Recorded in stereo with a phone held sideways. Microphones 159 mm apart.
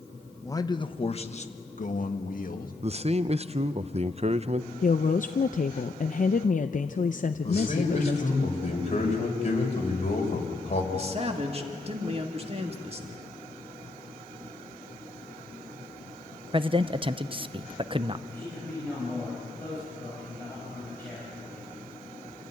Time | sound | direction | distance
0.4 | a man speaking | 20° left (ahead or behind) | 1.0 m
2.8 | a man speaking | 40° right (ahead or behind) | 0.6 m
4.8 | a woman speaking | 55° left (ahead or behind) | 0.6 m
7.4 | a man speaking | 45° left (ahead or behind) | 4 m
10.9 | a man speaking | 40° right (ahead or behind) | 1.9 m
16.5 | a man speaking | 35° right (ahead or behind) | 0.6 m
18.3 | a man speaking | 10° left (ahead or behind) | 5.5 m